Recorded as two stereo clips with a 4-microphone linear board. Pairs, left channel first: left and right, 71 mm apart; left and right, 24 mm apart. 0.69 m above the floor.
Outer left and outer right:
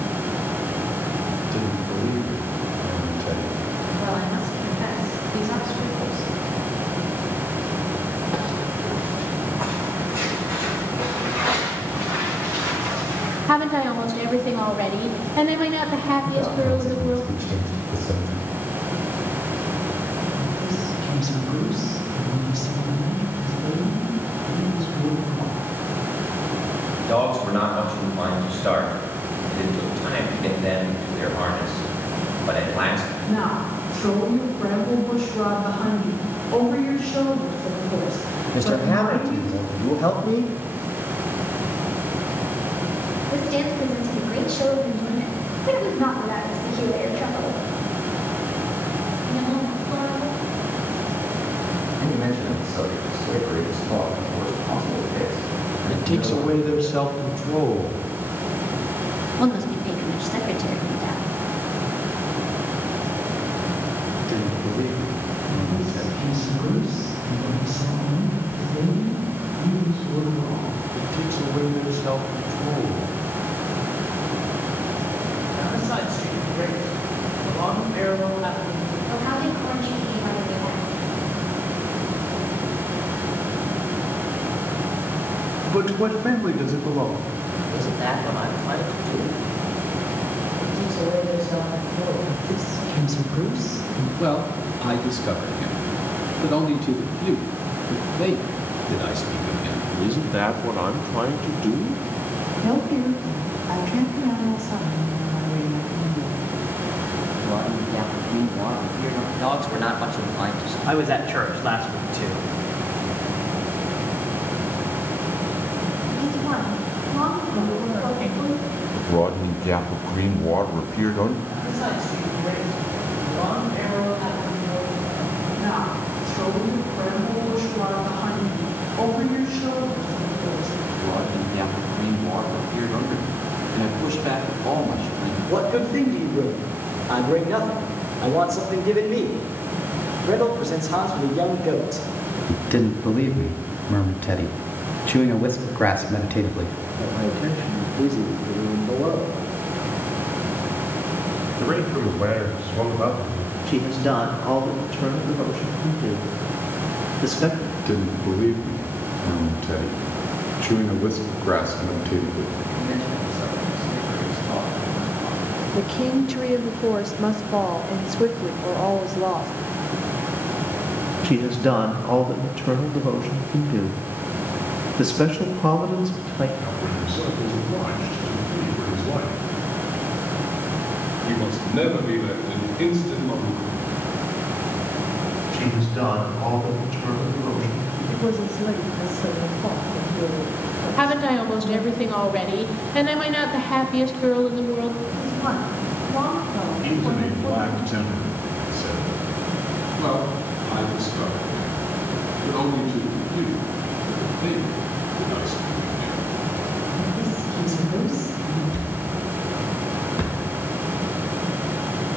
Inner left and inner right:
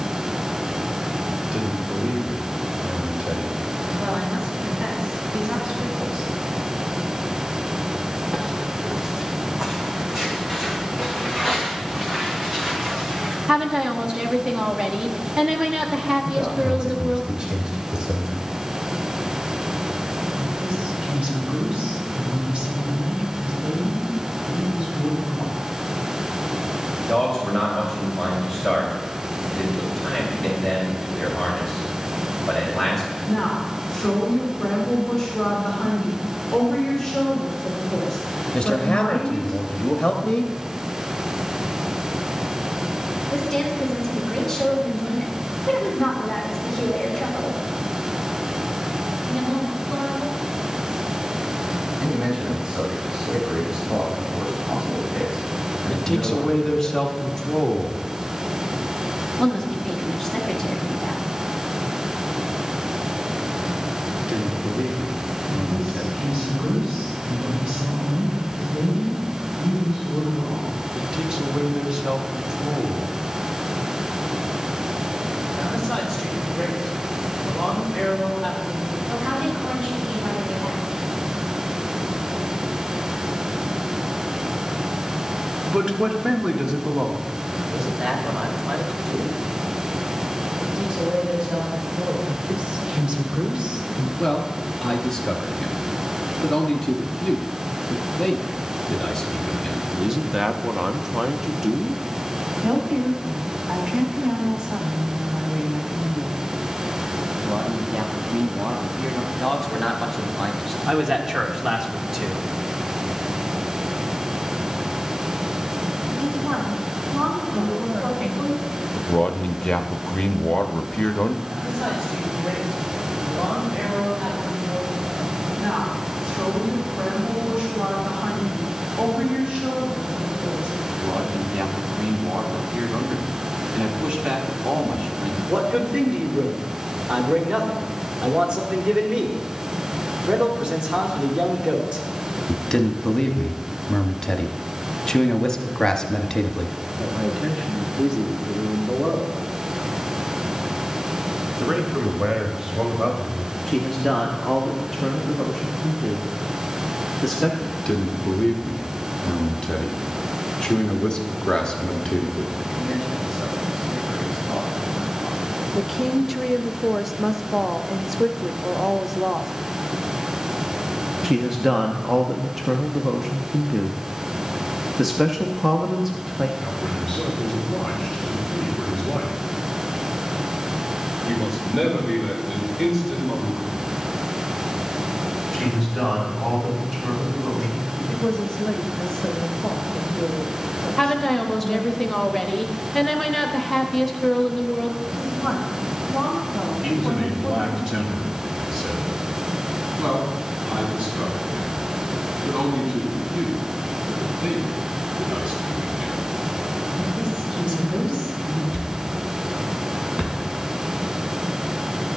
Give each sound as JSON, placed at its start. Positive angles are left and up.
{"t": 1.3, "sound": "a man speaking", "side_deg": -65, "distance_m": 1.9}
{"t": 4.0, "sound": "a woman speaking", "side_deg": -70, "distance_m": 2.5}
{"t": 8.3, "sound": "footsteps", "side_deg": -15, "distance_m": 0.9}
{"t": 13.5, "sound": "a woman speaking", "side_deg": -40, "distance_m": 1.1}
{"t": 16.2, "sound": "a man speaking", "side_deg": -35, "distance_m": 2.0}
{"t": 20.4, "sound": "a woman speaking", "side_deg": -75, "distance_m": 3.0}
{"t": 27.1, "sound": "a man speaking", "side_deg": -10, "distance_m": 4.0}
{"t": 33.3, "sound": "a woman speaking", "side_deg": 10, "distance_m": 2.0}
{"t": 38.5, "sound": "a man speaking", "side_deg": 45, "distance_m": 0.7}
{"t": 43.3, "sound": "a woman speaking", "side_deg": 15, "distance_m": 2.0}
{"t": 49.3, "sound": "a woman speaking", "side_deg": -25, "distance_m": 4.5}
{"t": 52.0, "sound": "a man speaking", "side_deg": -40, "distance_m": 1.9}
{"t": 55.9, "sound": "a man speaking", "side_deg": 15, "distance_m": 1.3}
{"t": 59.4, "sound": "a woman speaking", "side_deg": 5, "distance_m": 1.1}
{"t": 64.0, "sound": "a man speaking", "side_deg": -50, "distance_m": 1.5}
{"t": 65.5, "sound": "a woman speaking", "side_deg": -60, "distance_m": 2.5}
{"t": 71.0, "sound": "a man speaking", "side_deg": -35, "distance_m": 1.2}
{"t": 75.5, "sound": "a man speaking", "side_deg": -35, "distance_m": 3.0}
{"t": 79.1, "sound": "a woman speaking", "side_deg": -65, "distance_m": 5.5}
{"t": 85.7, "sound": "a man speaking", "side_deg": -40, "distance_m": 1.2}
{"t": 87.7, "sound": "a man speaking", "side_deg": -40, "distance_m": 1.8}
{"t": 90.6, "sound": "a man speaking", "side_deg": -50, "distance_m": 2.0}
{"t": 92.3, "sound": "a woman speaking", "side_deg": -50, "distance_m": 1.5}
{"t": 94.2, "sound": "a man speaking", "side_deg": 10, "distance_m": 1.0}
{"t": 99.9, "sound": "a man speaking", "side_deg": -20, "distance_m": 0.6}
{"t": 102.6, "sound": "a woman speaking", "side_deg": -45, "distance_m": 1.9}
{"t": 107.3, "sound": "a man speaking", "side_deg": -40, "distance_m": 0.8}
{"t": 109.3, "sound": "a man speaking", "side_deg": 5, "distance_m": 1.0}
{"t": 110.9, "sound": "a man speaking", "side_deg": -25, "distance_m": 1.2}
{"t": 116.1, "sound": "a woman speaking", "side_deg": -65, "distance_m": 2.5}
{"t": 117.6, "sound": "a woman speaking", "side_deg": -20, "distance_m": 1.4}
{"t": 119.0, "sound": "a man speaking", "side_deg": 45, "distance_m": 0.6}
{"t": 121.5, "sound": "a man speaking", "side_deg": -75, "distance_m": 5.5}
{"t": 125.6, "sound": "a woman speaking", "side_deg": -70, "distance_m": 4.0}
{"t": 130.9, "sound": "a man speaking", "side_deg": -65, "distance_m": 1.6}
{"t": 135.5, "sound": "a man speaking", "side_deg": -50, "distance_m": 1.5}
{"t": 142.5, "sound": "a man speaking", "side_deg": 25, "distance_m": 0.7}
{"t": 147.0, "sound": "a man speaking", "side_deg": -40, "distance_m": 1.4}
{"t": 151.6, "sound": "a man speaking", "side_deg": -25, "distance_m": 1.0}
{"t": 153.7, "sound": "a man speaking", "side_deg": -5, "distance_m": 0.9}
{"t": 157.6, "sound": "a man speaking", "side_deg": 30, "distance_m": 1.3}
{"t": 162.7, "sound": "a man speaking", "side_deg": -25, "distance_m": 4.5}
{"t": 165.8, "sound": "a woman speaking", "side_deg": -5, "distance_m": 0.6}
{"t": 171.2, "sound": "a man speaking", "side_deg": -15, "distance_m": 0.6}
{"t": 176.6, "sound": "a man speaking", "side_deg": -5, "distance_m": 1.6}
{"t": 181.2, "sound": "a man speaking", "side_deg": -15, "distance_m": 2.5}
{"t": 185.5, "sound": "a man speaking", "side_deg": -20, "distance_m": 4.5}
{"t": 188.1, "sound": "a woman speaking", "side_deg": 35, "distance_m": 1.4}
{"t": 191.0, "sound": "a woman speaking", "side_deg": 10, "distance_m": 0.9}
{"t": 195.0, "sound": "a woman speaking", "side_deg": -25, "distance_m": 3.5}
{"t": 196.8, "sound": "a man speaking", "side_deg": -30, "distance_m": 2.0}
{"t": 200.0, "sound": "a man speaking", "side_deg": -75, "distance_m": 5.0}
{"t": 207.0, "sound": "a woman speaking", "side_deg": -60, "distance_m": 3.5}
{"t": 208.7, "sound": "a thud", "side_deg": -70, "distance_m": 2.5}